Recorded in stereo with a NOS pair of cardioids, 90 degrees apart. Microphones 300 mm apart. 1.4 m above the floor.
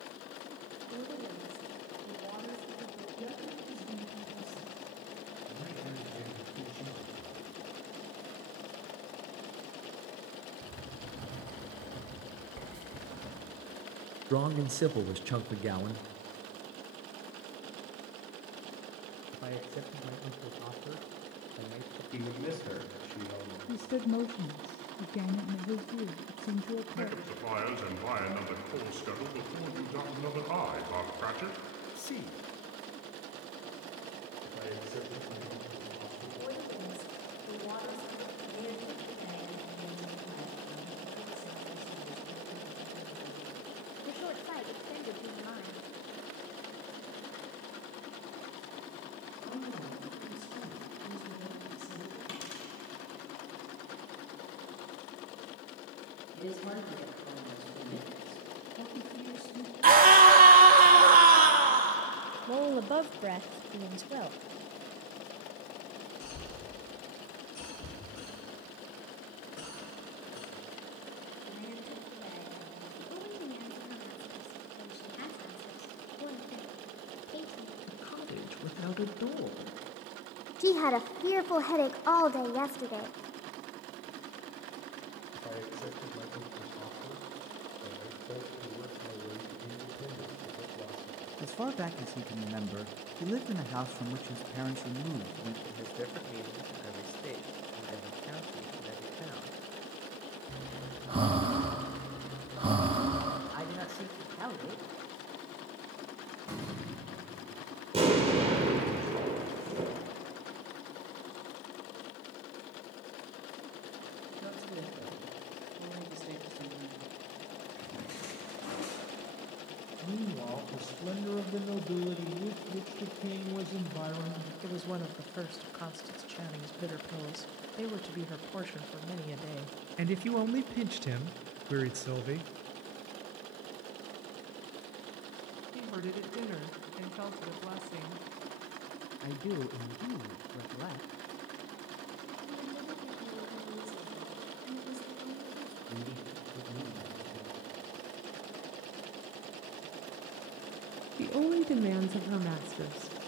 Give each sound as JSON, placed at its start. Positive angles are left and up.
{"t": 0.9, "sound": "a woman speaking", "azimuth_deg": -30, "distance_m": 2.0}
{"t": 3.1, "sound": "a woman speaking", "azimuth_deg": -20, "distance_m": 6.0}
{"t": 5.5, "sound": "a man speaking", "azimuth_deg": 30, "distance_m": 5.5}
{"t": 10.6, "sound": "writing", "azimuth_deg": -70, "distance_m": 4.0}
{"t": 14.3, "sound": "a man speaking", "azimuth_deg": -45, "distance_m": 0.8}
{"t": 19.3, "sound": "a man speaking", "azimuth_deg": -65, "distance_m": 0.8}
{"t": 22.1, "sound": "a man speaking", "azimuth_deg": 30, "distance_m": 3.0}
{"t": 23.7, "sound": "a woman speaking", "azimuth_deg": 35, "distance_m": 0.5}
{"t": 26.9, "sound": "a man speaking", "azimuth_deg": -70, "distance_m": 2.5}
{"t": 31.9, "sound": "a man speaking", "azimuth_deg": 50, "distance_m": 1.0}
{"t": 34.5, "sound": "a man speaking", "azimuth_deg": -50, "distance_m": 5.0}
{"t": 36.4, "sound": "a woman speaking", "azimuth_deg": 55, "distance_m": 4.5}
{"t": 38.4, "sound": "a woman speaking", "azimuth_deg": 55, "distance_m": 6.0}
{"t": 44.0, "sound": "a woman speaking", "azimuth_deg": 65, "distance_m": 1.0}
{"t": 49.4, "sound": "a woman speaking", "azimuth_deg": 50, "distance_m": 6.5}
{"t": 52.3, "sound": "a dropped coin", "azimuth_deg": 45, "distance_m": 3.5}
{"t": 56.3, "sound": "a woman speaking", "azimuth_deg": 40, "distance_m": 9.0}
{"t": 59.8, "sound": "a scream", "azimuth_deg": -30, "distance_m": 2.5}
{"t": 62.5, "sound": "a woman speaking", "azimuth_deg": -25, "distance_m": 0.5}
{"t": 66.2, "sound": "a cough", "azimuth_deg": 65, "distance_m": 5.5}
{"t": 71.5, "sound": "a woman speaking", "azimuth_deg": 35, "distance_m": 3.0}
{"t": 73.0, "sound": "a woman speaking", "azimuth_deg": 35, "distance_m": 2.5}
{"t": 77.9, "sound": "a woman speaking", "azimuth_deg": 65, "distance_m": 1.4}
{"t": 80.6, "sound": "a woman speaking", "azimuth_deg": 10, "distance_m": 0.6}
{"t": 85.3, "sound": "a man speaking", "azimuth_deg": 15, "distance_m": 4.5}
{"t": 91.4, "sound": "a man speaking", "azimuth_deg": -10, "distance_m": 1.0}
{"t": 95.7, "sound": "a man speaking", "azimuth_deg": 5, "distance_m": 1.3}
{"t": 100.5, "sound": "breathing", "azimuth_deg": -15, "distance_m": 1.6}
{"t": 103.5, "sound": "a man speaking", "azimuth_deg": -10, "distance_m": 2.0}
{"t": 106.5, "sound": "a door slam", "azimuth_deg": -10, "distance_m": 8.5}
{"t": 107.9, "sound": "an explosion", "azimuth_deg": -20, "distance_m": 3.0}
{"t": 114.4, "sound": "a woman speaking", "azimuth_deg": -35, "distance_m": 2.5}
{"t": 117.8, "sound": "a splash", "azimuth_deg": 55, "distance_m": 3.0}
{"t": 120.0, "sound": "a man speaking", "azimuth_deg": 15, "distance_m": 1.8}
{"t": 124.6, "sound": "a woman speaking", "azimuth_deg": 0, "distance_m": 0.9}
{"t": 130.0, "sound": "a man speaking", "azimuth_deg": -35, "distance_m": 0.6}
{"t": 135.7, "sound": "a woman speaking", "azimuth_deg": -70, "distance_m": 1.1}
{"t": 139.2, "sound": "a man speaking", "azimuth_deg": 50, "distance_m": 0.5}
{"t": 142.4, "sound": "a woman speaking", "azimuth_deg": -40, "distance_m": 2.5}
{"t": 145.9, "sound": "a man speaking", "azimuth_deg": -20, "distance_m": 4.0}
{"t": 151.2, "sound": "a woman speaking", "azimuth_deg": -35, "distance_m": 0.7}